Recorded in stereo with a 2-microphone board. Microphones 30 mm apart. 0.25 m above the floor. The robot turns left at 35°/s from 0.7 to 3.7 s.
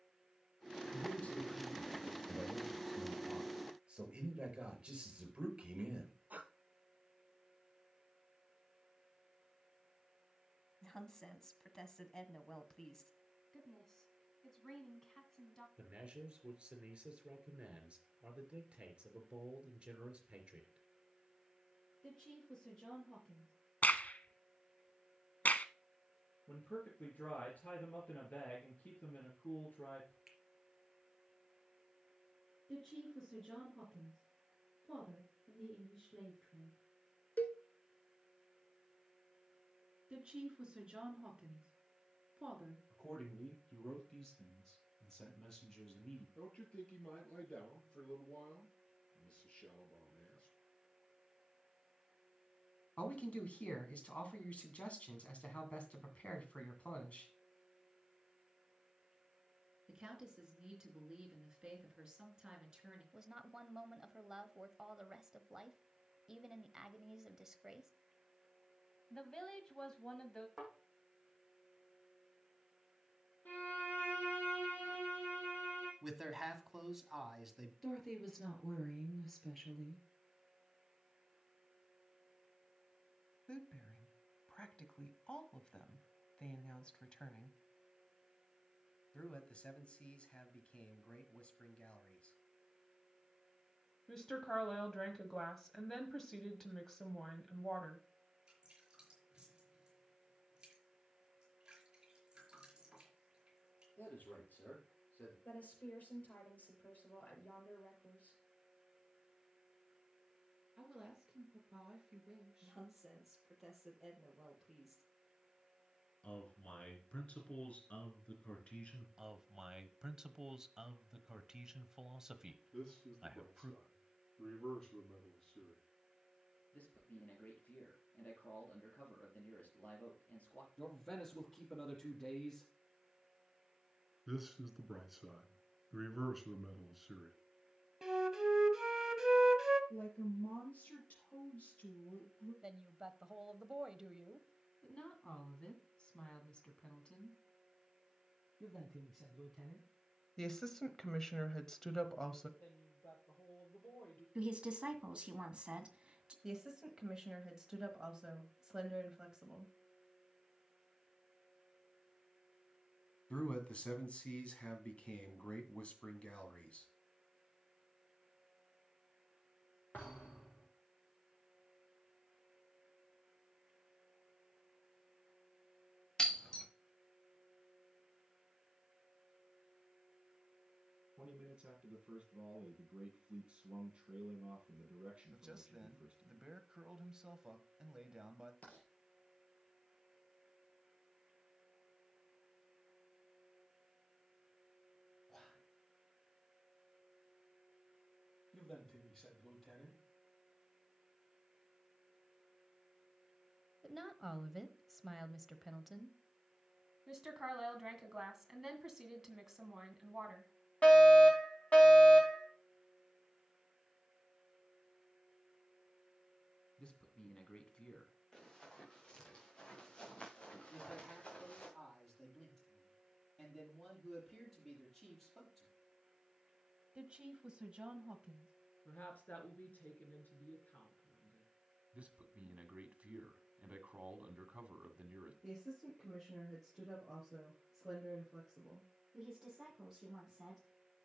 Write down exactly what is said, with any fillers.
So Amy back out just as the brute came in. Nonsense, protested Edna, well pleased. Goodness, it's raining cats and dogs. The measures which Sinesus recommends are the dictates of a bold and generous patriot. The chief was Sir John Hawkins. When perfectly dry, tie them up in a bag and keep them in a cool, dry... The chief was Sir John Hawkins, father of the English slave trade. The chief was Sir John Hawkins, father. Accordingly, he wrote these things and sent messengers immediately. Don't you think he might lie down for a little while? Missus Shallabon asked. All we can do here is to offer you suggestions as to how best to prepare for your plunge. The Countess's need to believe in the faith of her sometime attorney. Was not one moment of her love worth all the rest of life, even in the agonies of disgrace? The village was one of those... With their half-closed eyes, they... Dorothy was not worrying, especially. Food-bearing. Practically all of them, they announced, returning. Through it, the seven seas have became great whispering galleries. Mister Carlyle drank a glass and then proceeded to mix some wine and water. That is right, sir, said... Let us spear some tidings to Percival at yonder wreckers. I will ask him, Papa, if you wish. Nonsense, protested Edna, well pleased. Of my principles of the Cartesian of my principles of the Cartesian philosophy. This is the I bright side, the reverse of the medalist theory. This put me in a great fear, and I crawled under cover of the nearest live oak and squawked. Your Venice will keep another two days. This is the bright side, the reverse of the medalist theory. Like a monster toadstool. Then you bet the whole of the boy, do you? But not all of it, smiled Mister Pendleton. Give that to me, said Lieutenant. The assistant commissioner had stood up also. Then you bet the whole of the boy, do you? To his disciples, he once said. The assistant commissioner had stood up also, slender and flexible. Through it, the seven seas have became great whispering galleries. Twenty minutes after the first volley, the great fleet swung trailing off in the direction from just then, first the bear curled himself up and lay down by... Give them to me, said the Lieutenant. But not all of it, smiled Mister Pendleton. Mister Carlyle drank a glass and then proceeded to mix some wine and water. This put me in a great fear. With their half-closed eyes, they blinked at me, and then one who appeared to be their chief spoke to me. The chief was Sir John Hawkins. Perhaps that will be taken into the account, Commander. This put me in a great fear, and I crawled under cover of the nearest... The assistant commissioner had stood up also, slender and flexible. To his disciples, he once said,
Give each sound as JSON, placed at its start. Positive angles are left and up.
{"t": 0.9, "sound": "a man speaking", "azimuth_deg": 70, "distance_m": 5.5}
{"t": 6.3, "sound": "breathing", "side_deg": -65, "distance_m": 1.1}
{"t": 10.8, "sound": "a woman speaking", "side_deg": 15, "distance_m": 1.4}
{"t": 13.5, "sound": "a woman speaking", "side_deg": 15, "distance_m": 2.5}
{"t": 15.8, "sound": "a man speaking", "side_deg": -35, "distance_m": 3.5}
{"t": 22.0, "sound": "a woman speaking", "side_deg": 25, "distance_m": 6.5}
{"t": 23.8, "sound": "a crack", "side_deg": 65, "distance_m": 0.8}
{"t": 26.5, "sound": "a man speaking", "side_deg": 75, "distance_m": 4.5}
{"t": 30.3, "sound": "a finger snap", "side_deg": -5, "distance_m": 3.0}
{"t": 32.7, "sound": "a woman speaking", "side_deg": 10, "distance_m": 3.5}
{"t": 37.4, "sound": "a cowbell", "side_deg": 70, "distance_m": 0.9}
{"t": 40.1, "sound": "a woman speaking", "side_deg": -25, "distance_m": 3.5}
{"t": 42.9, "sound": "a man speaking", "side_deg": 20, "distance_m": 6.5}
{"t": 46.4, "sound": "a man speaking", "side_deg": 40, "distance_m": 5.5}
{"t": 53.0, "sound": "a man speaking", "side_deg": 50, "distance_m": 2.5}
{"t": 59.9, "sound": "a woman speaking", "side_deg": -20, "distance_m": 3.5}
{"t": 63.1, "sound": "a woman speaking", "side_deg": -15, "distance_m": 0.9}
{"t": 69.1, "sound": "a woman speaking", "side_deg": 25, "distance_m": 1.7}
{"t": 70.6, "sound": "a thud", "side_deg": 5, "distance_m": 7.0}
{"t": 73.5, "sound": "a violin", "side_deg": 70, "distance_m": 5.0}
{"t": 76.0, "sound": "a man speaking", "side_deg": -10, "distance_m": 1.9}
{"t": 77.8, "sound": "a woman speaking", "side_deg": 5, "distance_m": 4.0}
{"t": 83.5, "sound": "a woman speaking", "side_deg": 35, "distance_m": 1.4}
{"t": 89.1, "sound": "a man speaking", "side_deg": 40, "distance_m": 1.5}
{"t": 94.1, "sound": "a woman speaking", "side_deg": 15, "distance_m": 1.3}
{"t": 98.5, "sound": "dripping", "side_deg": -20, "distance_m": 5.0}
{"t": 104.0, "sound": "a man speaking", "side_deg": 80, "distance_m": 5.5}
{"t": 105.5, "sound": "a woman speaking", "side_deg": 65, "distance_m": 5.5}
{"t": 110.8, "sound": "a woman speaking", "side_deg": -10, "distance_m": 4.5}
{"t": 112.6, "sound": "a woman speaking", "side_deg": 0, "distance_m": 6.0}
{"t": 116.2, "sound": "a man speaking", "side_deg": 45, "distance_m": 3.0}
{"t": 119.2, "sound": "a man speaking", "side_deg": -15, "distance_m": 1.0}
{"t": 122.7, "sound": "a man speaking", "side_deg": 20, "distance_m": 7.5}
{"t": 126.7, "sound": "a man speaking", "side_deg": 60, "distance_m": 5.5}
{"t": 130.8, "sound": "a man speaking", "side_deg": 15, "distance_m": 3.0}
{"t": 134.3, "sound": "a man speaking", "side_deg": -5, "distance_m": 3.5}
{"t": 138.0, "sound": "a flute", "side_deg": -15, "distance_m": 1.1}
{"t": 139.9, "sound": "a woman speaking", "side_deg": 60, "distance_m": 5.0}
{"t": 142.6, "sound": "a woman speaking", "side_deg": -20, "distance_m": 1.0}
{"t": 144.8, "sound": "a woman speaking", "side_deg": 35, "distance_m": 2.5}
{"t": 148.6, "sound": "a man speaking", "side_deg": 5, "distance_m": 2.0}
{"t": 150.4, "sound": "a woman speaking", "side_deg": 15, "distance_m": 1.1}
{"t": 152.6, "sound": "a woman speaking", "side_deg": 75, "distance_m": 5.5}
{"t": 154.3, "sound": "a woman speaking", "side_deg": -35, "distance_m": 2.0}
{"t": 156.4, "sound": "a woman speaking", "side_deg": -20, "distance_m": 1.5}
{"t": 163.3, "sound": "a man speaking", "side_deg": 45, "distance_m": 2.5}
{"t": 169.9, "sound": "a thud", "side_deg": 75, "distance_m": 6.5}
{"t": 176.2, "sound": "breaking glass", "side_deg": 30, "distance_m": 3.5}
{"t": 181.2, "sound": "a man speaking", "side_deg": -35, "distance_m": 6.0}
{"t": 185.3, "sound": "a man speaking", "side_deg": -20, "distance_m": 1.3}
{"t": 188.6, "sound": "writing", "side_deg": 65, "distance_m": 5.0}
{"t": 195.3, "sound": "whispering", "side_deg": 15, "distance_m": 1.7}
{"t": 198.5, "sound": "a man speaking", "side_deg": 15, "distance_m": 8.0}
{"t": 203.8, "sound": "a woman speaking", "side_deg": 0, "distance_m": 0.9}
{"t": 207.1, "sound": "a woman speaking", "side_deg": -10, "distance_m": 2.5}
{"t": 210.8, "sound": "a fire alarm", "side_deg": 50, "distance_m": 3.5}
{"t": 216.8, "sound": "a man speaking", "side_deg": 30, "distance_m": 2.0}
{"t": 218.3, "sound": "running footsteps", "side_deg": 25, "distance_m": 6.5}
{"t": 220.7, "sound": "a man speaking", "side_deg": 15, "distance_m": 8.5}
{"t": 226.9, "sound": "a woman speaking", "side_deg": -30, "distance_m": 1.4}
{"t": 228.8, "sound": "a woman speaking", "side_deg": 70, "distance_m": 4.0}
{"t": 231.9, "sound": "a man speaking", "side_deg": -50, "distance_m": 1.8}
{"t": 235.4, "sound": "a woman speaking", "side_deg": 10, "distance_m": 5.0}
{"t": 239.1, "sound": "a woman speaking", "side_deg": 0, "distance_m": 6.0}